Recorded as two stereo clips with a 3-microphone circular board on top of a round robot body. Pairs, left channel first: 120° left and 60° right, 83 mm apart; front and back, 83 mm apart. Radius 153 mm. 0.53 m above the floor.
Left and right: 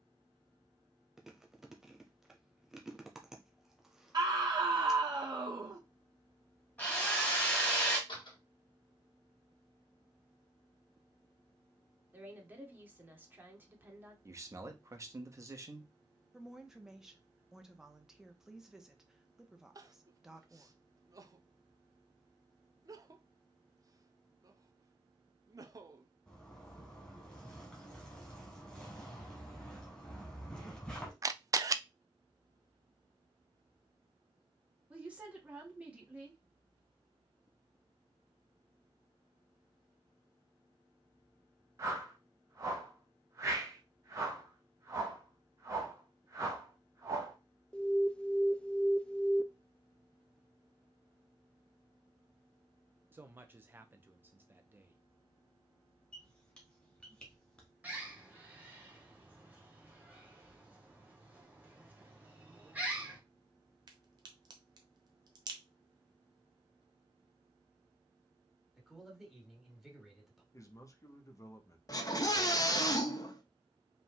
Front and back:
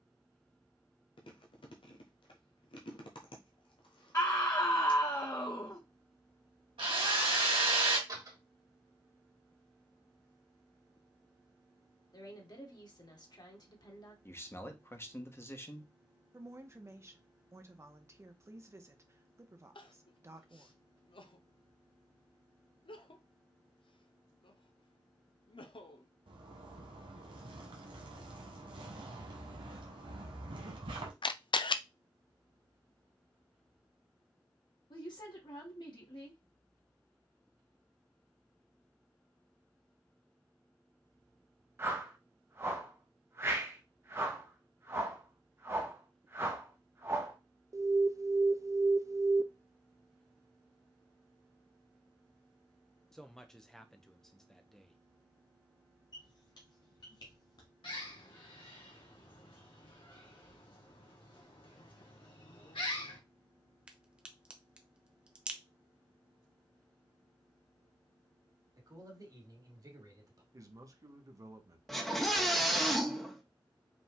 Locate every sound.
1.2 s chewing: 25° left, 0.7 m
4.1 s a scream: 45° right, 1.2 m
6.8 s a drill: 170° right, 1.7 m
8.1 s a door slam: 135° left, 2 m
12.1 s a woman speaking: straight ahead, 1.9 m
14.2 s a man speaking: 40° right, 1.2 m
16.3 s a woman speaking: 140° right, 1.0 m
19.8 s crying: 15° right, 0.7 m
26.3 s a zipper: 160° right, 0.7 m
31.2 s a camera shutter: 15° right, 0.5 m
34.9 s a woman speaking: 15° left, 1.8 m
41.8 s a whoosh: 120° right, 0.9 m
47.7 s an alarm: 170° right, 0.6 m
53.1 s a man speaking: 75° right, 0.8 m
56.1 s a squeak: 40° left, 0.9 m
57.8 s a bird: 10° left, 1.6 m
63.9 s a crack: 100° right, 0.7 m
68.8 s a man speaking: 150° right, 2.5 m
70.5 s a man speaking: 150° left, 1.1 m
71.9 s a scream: 90° left, 1.3 m